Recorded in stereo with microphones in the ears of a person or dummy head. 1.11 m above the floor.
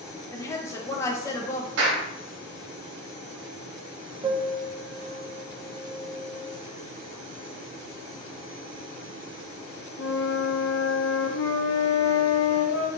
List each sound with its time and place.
0.3 s a woman speaking: 20° left (ahead or behind), 0.7 m
1.8 s a clap: 65° right (ahead or behind), 0.9 m
4.2 s a piano: 25° right (ahead or behind), 0.5 m
10.0 s a flute: 75° left (ahead or behind), 0.5 m